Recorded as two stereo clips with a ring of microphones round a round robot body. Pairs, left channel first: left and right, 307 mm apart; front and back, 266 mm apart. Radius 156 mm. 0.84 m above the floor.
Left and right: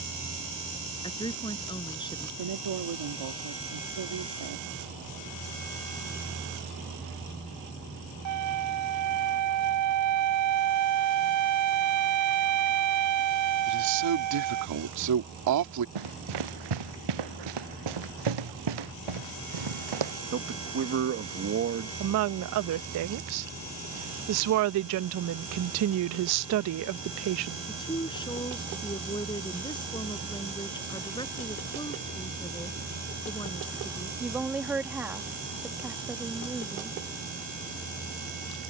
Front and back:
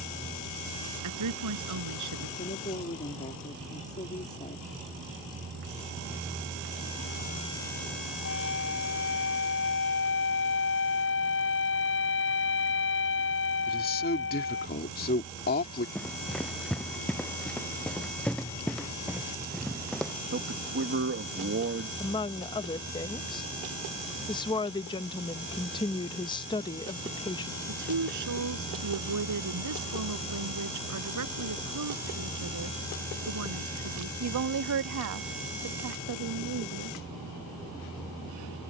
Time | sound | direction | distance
1.0 | a woman speaking | 165° left | ?
2.4 | a woman speaking | 70° right | ?
8.2 | a flute | 55° right | ?
13.7 | a man speaking | 60° right | ?
15.9 | running footsteps | 85° right | ?
20.3 | a man speaking | 135° right | ?
22.0 | a woman speaking | 70° right | ?
27.7 | a woman speaking | 165° left | ?
34.2 | a woman speaking | 175° right | ?